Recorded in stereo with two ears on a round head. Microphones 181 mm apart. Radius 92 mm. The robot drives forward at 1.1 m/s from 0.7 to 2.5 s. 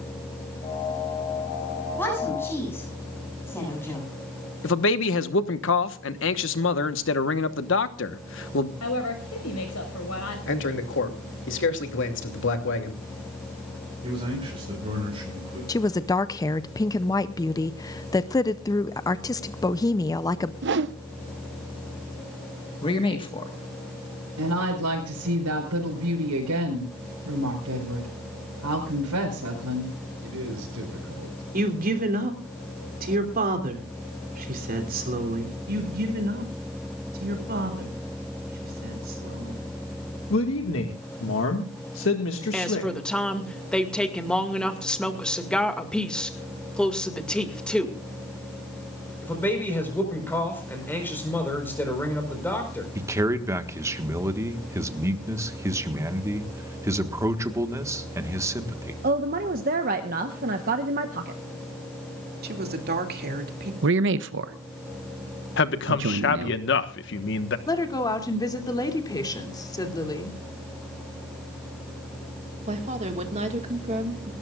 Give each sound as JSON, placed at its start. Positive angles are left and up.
{"t": 2.0, "sound": "a woman speaking", "side_deg": 10, "distance_m": 8.5}
{"t": 4.6, "sound": "a man speaking", "side_deg": 65, "distance_m": 1.2}
{"t": 8.8, "sound": "a woman speaking", "side_deg": 80, "distance_m": 5.5}
{"t": 10.5, "sound": "a man speaking", "side_deg": 70, "distance_m": 2.5}
{"t": 14.0, "sound": "a man speaking", "side_deg": -30, "distance_m": 5.0}
{"t": 15.7, "sound": "a woman speaking", "side_deg": 20, "distance_m": 0.5}
{"t": 20.6, "sound": "a whoosh", "side_deg": -60, "distance_m": 0.8}
{"t": 22.8, "sound": "a man speaking", "side_deg": 25, "distance_m": 1.5}
{"t": 24.4, "sound": "a woman speaking", "side_deg": -80, "distance_m": 4.5}
{"t": 30.2, "sound": "a man speaking", "side_deg": -60, "distance_m": 4.5}
{"t": 31.5, "sound": "a woman speaking", "side_deg": -45, "distance_m": 3.0}
{"t": 35.7, "sound": "a woman speaking", "side_deg": -50, "distance_m": 5.5}
{"t": 40.3, "sound": "a man speaking", "side_deg": 65, "distance_m": 1.8}
{"t": 42.5, "sound": "a woman speaking", "side_deg": 5, "distance_m": 2.0}
{"t": 49.2, "sound": "a man speaking", "side_deg": 10, "distance_m": 4.5}
{"t": 53.0, "sound": "a man speaking", "side_deg": -15, "distance_m": 1.5}
{"t": 59.0, "sound": "a woman speaking", "side_deg": -40, "distance_m": 1.1}
{"t": 62.4, "sound": "a woman speaking", "side_deg": -50, "distance_m": 2.5}
{"t": 63.8, "sound": "a man speaking", "side_deg": -60, "distance_m": 0.7}
{"t": 65.6, "sound": "a man speaking", "side_deg": 60, "distance_m": 1.3}
{"t": 67.7, "sound": "a woman speaking", "side_deg": 20, "distance_m": 3.0}
{"t": 72.7, "sound": "a woman speaking", "side_deg": -30, "distance_m": 1.9}